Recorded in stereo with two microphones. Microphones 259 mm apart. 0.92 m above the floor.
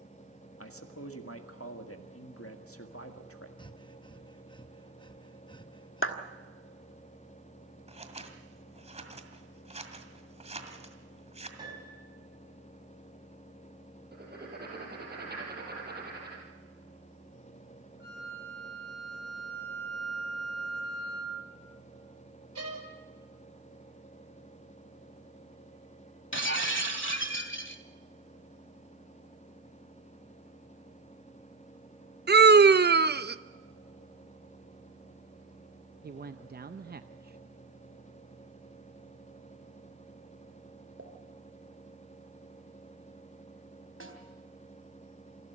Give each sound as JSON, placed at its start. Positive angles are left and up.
{"t": 0.6, "sound": "a man speaking", "side_deg": 60, "distance_m": 1.6}
{"t": 3.6, "sound": "breathing", "side_deg": 20, "distance_m": 0.7}
{"t": 6.0, "sound": "a clap", "side_deg": 55, "distance_m": 1.4}
{"t": 7.9, "sound": "scissors", "side_deg": -25, "distance_m": 2.0}
{"t": 11.6, "sound": "a piano", "side_deg": -15, "distance_m": 5.5}
{"t": 14.1, "sound": "writing", "side_deg": -40, "distance_m": 5.0}
{"t": 18.0, "sound": "a flute", "side_deg": 40, "distance_m": 5.0}
{"t": 22.6, "sound": "a violin", "side_deg": -75, "distance_m": 4.0}
{"t": 26.3, "sound": "breaking glass", "side_deg": 50, "distance_m": 1.2}
{"t": 32.3, "sound": "a scream", "side_deg": -40, "distance_m": 0.7}
{"t": 36.0, "sound": "a man speaking", "side_deg": -40, "distance_m": 0.5}
{"t": 41.0, "sound": "a pop", "side_deg": -60, "distance_m": 2.5}
{"t": 44.0, "sound": "a snare drum", "side_deg": 60, "distance_m": 3.5}